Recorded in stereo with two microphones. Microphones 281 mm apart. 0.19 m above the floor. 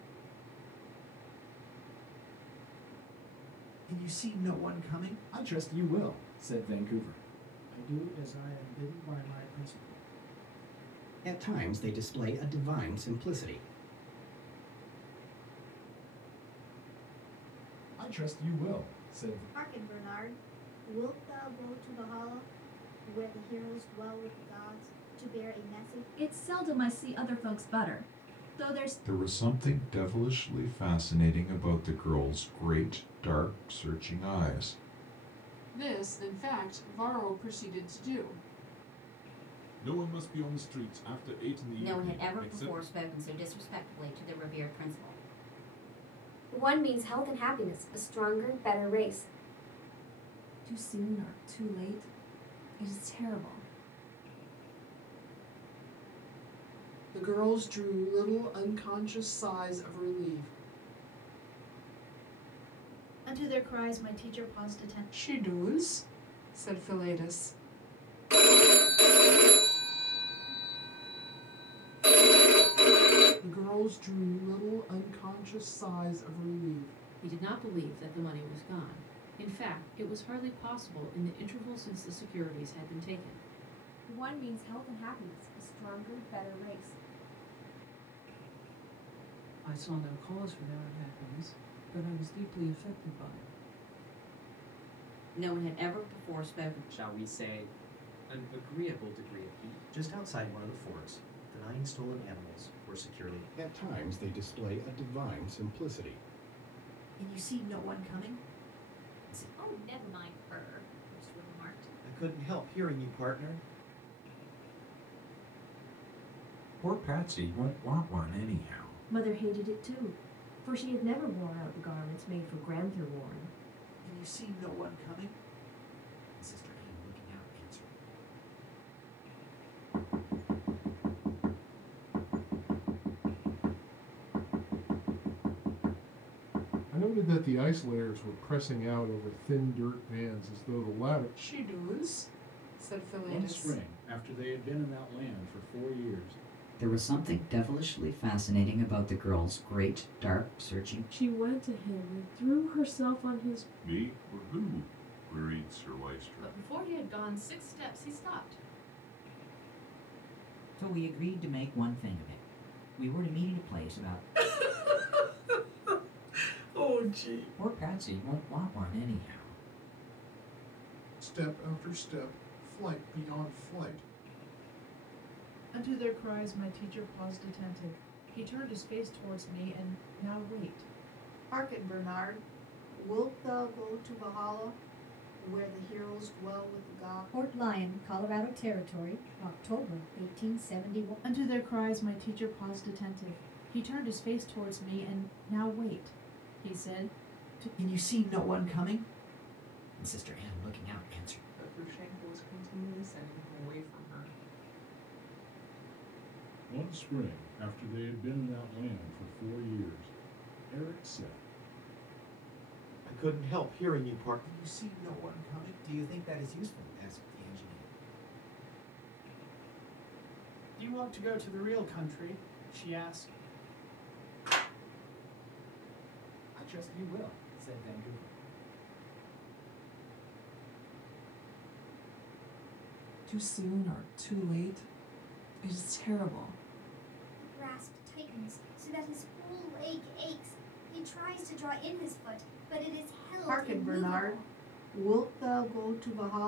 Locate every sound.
3.9 s a man speaking: 50° right (ahead or behind), 1.7 m
5.3 s a man speaking: 20° right (ahead or behind), 1.5 m
7.7 s a man speaking: 20° right (ahead or behind), 1.5 m
11.2 s a man speaking: 30° right (ahead or behind), 1.0 m
18.0 s a man speaking: 5° right (ahead or behind), 1.4 m
19.5 s a woman speaking: 20° right (ahead or behind), 1.6 m
26.2 s a woman speaking: 30° left (ahead or behind), 1.3 m
29.1 s a man speaking: 20° left (ahead or behind), 1.0 m
35.7 s a woman speaking: 15° left (ahead or behind), 1.6 m
39.8 s a man speaking: 15° left (ahead or behind), 1.0 m
41.8 s a woman speaking: 25° right (ahead or behind), 1.5 m
46.5 s a woman speaking: 5° left (ahead or behind), 1.3 m
50.6 s a woman speaking: 10° right (ahead or behind), 1.1 m
57.1 s a woman speaking: 15° right (ahead or behind), 1.4 m
63.3 s a woman speaking: 45° right (ahead or behind), 2 m
65.1 s a woman speaking: centre (ahead or behind), 1.2 m
68.3 s a phone ringing: 10° right (ahead or behind), 1.2 m
73.4 s a woman speaking: 5° left (ahead or behind), 1.2 m
77.2 s a woman speaking: 35° right (ahead or behind), 1.1 m
84.1 s a woman speaking: 15° left (ahead or behind), 1.4 m
89.6 s a woman speaking: 20° right (ahead or behind), 1.6 m
95.3 s a woman speaking: 25° right (ahead or behind), 1.2 m
96.9 s a man speaking: 15° right (ahead or behind), 1.0 m
99.9 s a man speaking: 15° right (ahead or behind), 1.1 m
103.6 s a man speaking: 35° right (ahead or behind), 1.8 m
107.2 s a man speaking: 45° right (ahead or behind), 2.5 m
109.6 s a woman speaking: 35° right (ahead or behind), 1.7 m
112.0 s a man speaking: 40° right (ahead or behind), 1.3 m
116.8 s a man speaking: 10° right (ahead or behind), 1.3 m
119.1 s a woman speaking: centre (ahead or behind), 1.1 m
124.0 s a man speaking: 10° left (ahead or behind), 1.4 m
129.9 s knocking: 20° right (ahead or behind), 0.7 m
136.9 s a man speaking: 5° left (ahead or behind), 1.1 m
141.4 s a woman speaking: 15° right (ahead or behind), 1.3 m
143.3 s a man speaking: 35° right (ahead or behind), 1.8 m
146.8 s a man speaking: 15° left (ahead or behind), 1.7 m
151.1 s a woman speaking: 40° right (ahead or behind), 1.6 m
153.8 s a man speaking: 10° right (ahead or behind), 1.0 m
156.4 s a woman speaking: 40° right (ahead or behind), 1.9 m
160.8 s a man speaking: 20° left (ahead or behind), 1.5 m
164.3 s a giggle: 50° right (ahead or behind), 2 m
167.6 s a man speaking: centre (ahead or behind), 1.6 m
171.2 s a woman speaking: 50° right (ahead or behind), 2 m
175.7 s a woman speaking: 60° right (ahead or behind), 1.9 m
181.5 s a woman speaking: 10° right (ahead or behind), 1.1 m
187.3 s a woman speaking: centre (ahead or behind), 1.5 m
191.2 s a woman speaking: 5° left (ahead or behind), 1.1 m
197.8 s a man speaking: 5° left (ahead or behind), 1.5 m
201.6 s a woman speaking: 10° right (ahead or behind), 1.5 m
206.7 s a man speaking: 45° right (ahead or behind), 1.8 m
213.1 s a man speaking: 25° right (ahead or behind), 1.6 m
214.4 s a man speaking: 15° right (ahead or behind), 1.0 m
215.8 s a man speaking: 55° right (ahead or behind), 1.9 m
220.8 s a man speaking: 50° right (ahead or behind), 2.0 m
224.5 s a clap: 60° right (ahead or behind), 2.0 m
226.6 s a man speaking: 10° right (ahead or behind), 1.7 m
233.3 s a woman speaking: 15° left (ahead or behind), 1.1 m
237.4 s a woman speaking: 10° right (ahead or behind), 1.7 m
243.5 s a woman speaking: 5° right (ahead or behind), 1.2 m